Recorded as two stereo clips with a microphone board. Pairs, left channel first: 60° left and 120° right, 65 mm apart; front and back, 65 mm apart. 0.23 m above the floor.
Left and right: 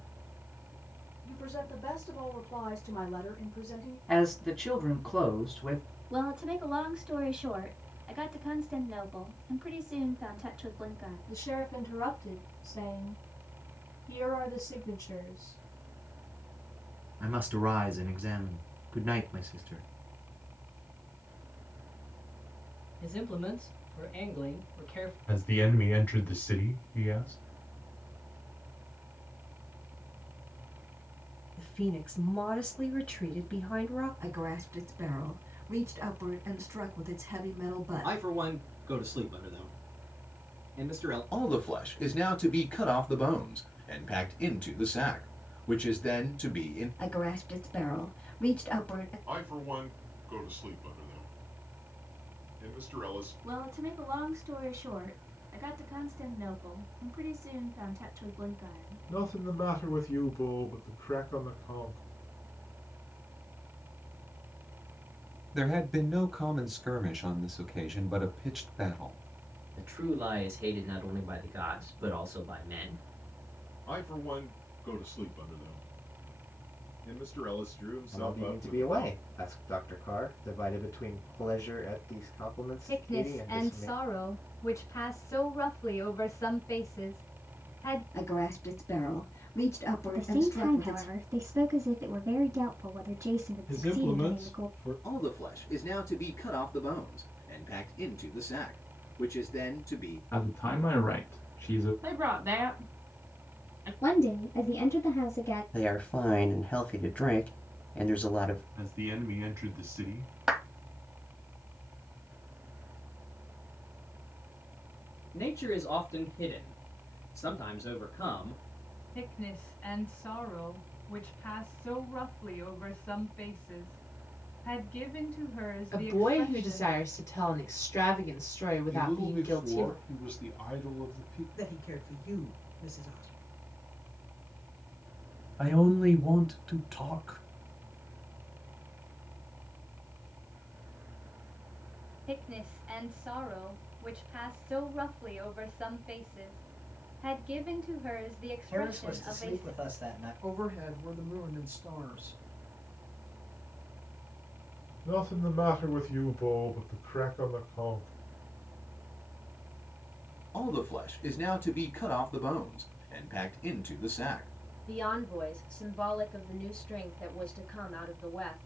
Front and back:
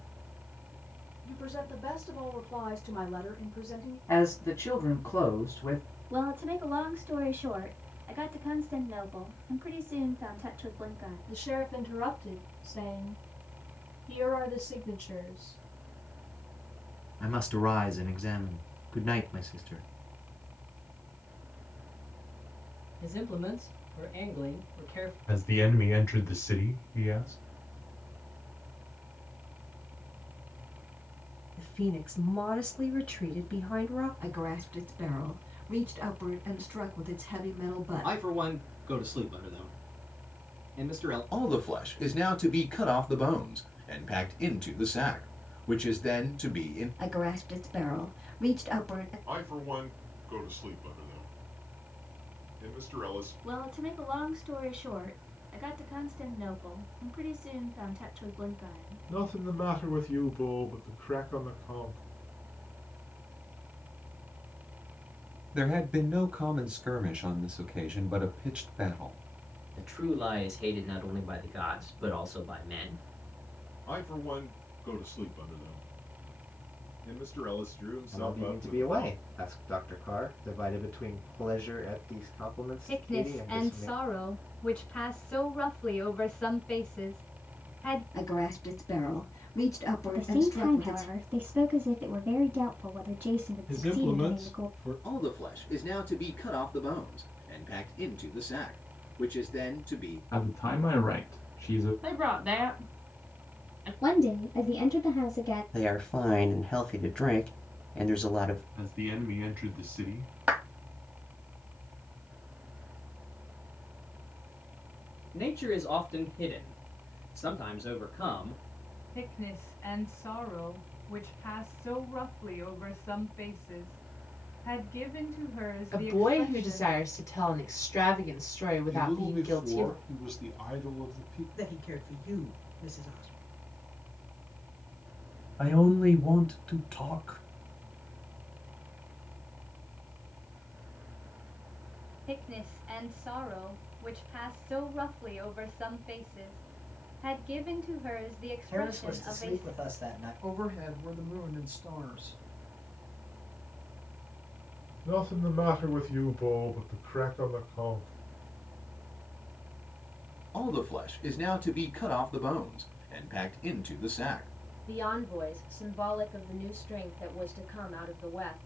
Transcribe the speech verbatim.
You present the best of all replies to my letter in presenting... As the children closed with... Well, to make a long story short, I got to Constantinople, and pretty soon found touch with Blinka. The sheriff interrupted, saying, Here are the signatures. I must arise and examine. Good night, my sister. His implements for angling were careful. Has the enemy entered the city? He asked. The phoenix modestly retreated behind rock. I grasped its barrel, reached upward, and struck with its heavy metal butt. I, for one, go to sleep under them. And Mister L. All the flesh is now to be cut off the bones and packed into the sack, which is then to be in... I grasped its barrel, reached upward... I, for one, go to sleep under them. And Mister Ellis... Well, to make a long story short, I got to Constantinople, and pretty soon found touch with Blinka. Nothing the matter with you, Bull, but the crack on the comp. There had been no common skirmish on this occasion, but a pitched battle. The true lie is hated not only by the gods, but also by men. I, for one, go to sleep under them. And Mister Ellis drew himself up... to be away, asked Doctor Carr, divided between pleasure at these compliments, sickness and, and sorrow, which passed so roughly over some faces, had... I grasped its barrel, reached upward and struck... At the same time, however, they spoke as if it were very doubtful whether Jason would succeed in getting the gold... For all the flesh is now to be cut off the bones and packed into the sack, which is then to be... At the time I write, she's a... They brought that. One day, as he entered the house again... They are fine and healthy to drink, and there's a lot of... Has the enemy entered the city? Nature is often hidden, sometimes overcome. Sickness and sorrow, which passed so roughly over some faces, had given to hers the A boy expression... who desires to tell an extravagant story without being guilty... Before, he was the idol of the people. That he cared for you, Missus Osborne. I only want to talk. Sickness and sorrow, which passed so roughly over some faces, had given to hers the expression Harris was to of sleep a... with us that night. Overhead were the moon and stars. Nothing the matter with you, Bull, but the crack on the comp. All the flesh is now to be cut off the bones and packed into the sack. The envoys, symbolic of the new strength that was to come out of the west,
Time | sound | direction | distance
1.2 | a woman speaking | 50° left | 2.5 m
4.1 | a man speaking | 20° right | 1.4 m
6.1 | a woman speaking | 175° left | 1.1 m
11.3 | a woman speaking | 60° left | 2.5 m
17.2 | a man speaking | 75° right | 1.6 m
23.0 | a man speaking | 5° right | 2 m
25.3 | a man speaking | 15° left | 2.5 m
31.6 | a woman speaking | 35° left | 1.4 m
34.2 | a woman speaking | 130° right | 2 m
38.0 | a man speaking | 125° right | 2 m
41.3 | a man speaking | 50° left | 1.1 m
47.0 | a woman speaking | 85° left | 1.0 m
49.3 | a man speaking | 150° right | 1.9 m
53.4 | a woman speaking | 105° right | 1.7 m
59.1 | a man speaking | 65° left | 2.5 m
65.5 | a man speaking | 160° left | 1.3 m
69.8 | a man speaking | 95° right | 2 m
73.9 | a man speaking | 25° left | 1.6 m
78.1 | a man speaking | 65° left | 2.5 m
82.9 | a woman speaking | 65° left | 2 m
88.1 | a woman speaking | 20° left | 3.5 m
90.1 | a woman speaking | 125° right | 2 m
93.7 | a man speaking | 80° left | 1.7 m
95.0 | a man speaking | 55° left | 3 m
100.3 | a man speaking | 15° left | 2.5 m
102.0 | a woman speaking | 120° right | 1.7 m
104.0 | a woman speaking | 20° left | 3 m
105.7 | a man speaking | 55° left | 1.0 m
108.8 | a man speaking | 130° right | 2 m
110.5 | a clap | 175° right | 1.1 m
115.3 | a man speaking | 35° left | 2.5 m
119.2 | a woman speaking | 10° left | 1.8 m
125.9 | a woman speaking | 30° left | 3 m
128.9 | a man speaking | 70° left | 1.2 m
131.6 | a woman speaking | 45° left | 3 m
135.6 | a man speaking | 40° right | 1.1 m
142.3 | a woman speaking | 150° right | 1.1 m
148.7 | a man speaking | 160° right | 1.9 m
150.4 | a woman speaking | 135° right | 1.6 m
155.1 | a man speaking | 55° left | 3.5 m
160.5 | a man speaking | 45° left | 1.1 m
164.9 | a woman speaking | 10° left | 1.6 m